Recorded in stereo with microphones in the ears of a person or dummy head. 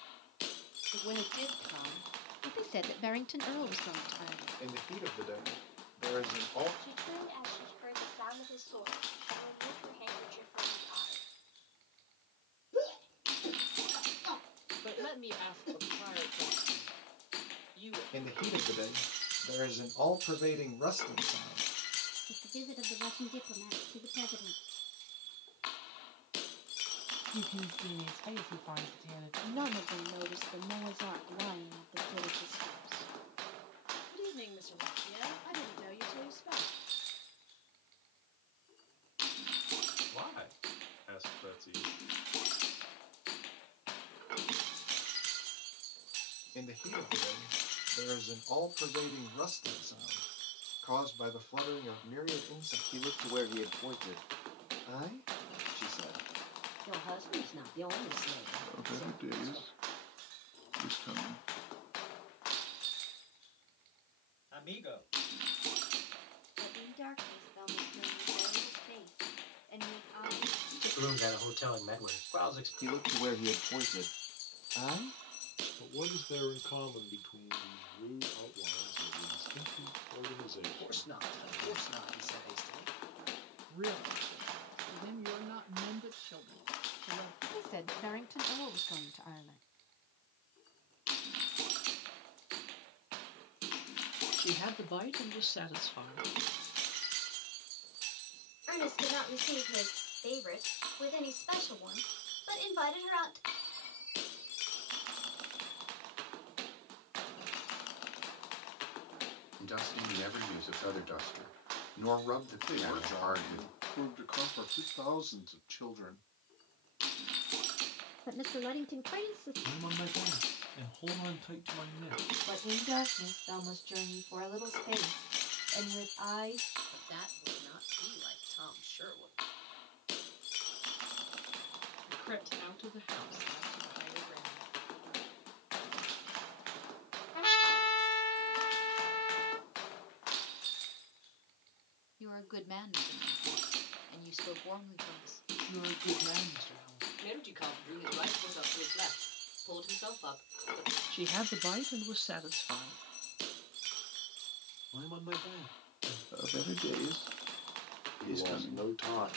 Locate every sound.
0.9 s a woman speaking: 65° left (ahead or behind), 1.8 m
2.5 s a woman speaking: 45° left (ahead or behind), 0.5 m
4.6 s a man speaking: 25° left (ahead or behind), 1.3 m
6.8 s a woman speaking: 85° left, 2.0 m
12.7 s a shout: 75° left (ahead or behind), 1.7 m
14.8 s a man speaking: 60° left (ahead or behind), 1.6 m
18.1 s a man speaking: 85° left, 1.4 m
22.3 s a woman speaking: 40° left (ahead or behind), 0.8 m
27.3 s a woman speaking: 15° left (ahead or behind), 1.0 m
29.4 s a woman speaking: 10° right (ahead or behind), 0.5 m
34.1 s a woman speaking: 35° left (ahead or behind), 0.8 m
40.1 s a man speaking: 70° left (ahead or behind), 2 m
46.5 s a man speaking: 65° left (ahead or behind), 1.4 m
52.9 s a man speaking: 25° left (ahead or behind), 0.9 m
56.9 s a woman speaking: 10° left (ahead or behind), 1.3 m
58.6 s a man speaking: 15° left (ahead or behind), 0.7 m
64.5 s a man speaking: 85° left, 2 m
66.6 s a woman speaking: 50° left (ahead or behind), 1.4 m
70.7 s a man speaking: 75° left (ahead or behind), 2 m
72.8 s a man speaking: 35° left (ahead or behind), 0.8 m
75.8 s a man speaking: 45° left (ahead or behind), 1.0 m
80.8 s a man speaking: 75° left (ahead or behind), 1.7 m
83.7 s a woman speaking: 60° right (ahead or behind), 0.5 m
87.4 s a woman speaking: 5° left (ahead or behind), 0.9 m
94.4 s a woman speaking: 45° left (ahead or behind), 1.0 m
98.7 s a woman speaking: 85° left, 2 m
103.5 s a chime: 45° left (ahead or behind), 2.5 m
109.6 s a man speaking: 85° left, 1.8 m
112.7 s a man speaking: 70° left (ahead or behind), 1.5 m
118.3 s a woman speaking: 25° left (ahead or behind), 0.5 m
119.6 s a man speaking: 25° left (ahead or behind), 1.8 m
122.5 s a woman speaking: 10° right (ahead or behind), 1.1 m
126.9 s a woman speaking: 50° right (ahead or behind), 0.9 m
132.1 s a woman speaking: 60° left (ahead or behind), 1.9 m
137.3 s a trumpet: 35° left (ahead or behind), 0.9 m
142.2 s a woman speaking: 75° left (ahead or behind), 0.8 m
145.7 s a woman speaking: 35° left (ahead or behind), 1.4 m
147.2 s a man speaking: 55° left (ahead or behind), 1.7 m
151.1 s a woman speaking: centre (ahead or behind), 0.6 m
154.9 s a man speaking: 75° left (ahead or behind), 2 m
156.3 s a man speaking: 35° left (ahead or behind), 0.9 m
158.2 s a man speaking: 50° left (ahead or behind), 1.2 m